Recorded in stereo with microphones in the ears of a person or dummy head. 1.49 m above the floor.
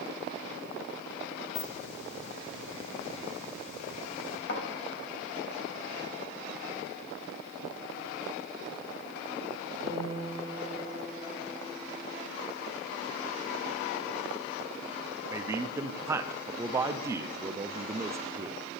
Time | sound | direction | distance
1.5 | a hiss | 80° left | 3 m
4.5 | a thud | 55° left (ahead or behind) | 4 m
9.8 | a guitar | 25° right (ahead or behind) | 9 m
15.3 | a man speaking | 15° right (ahead or behind) | 0.6 m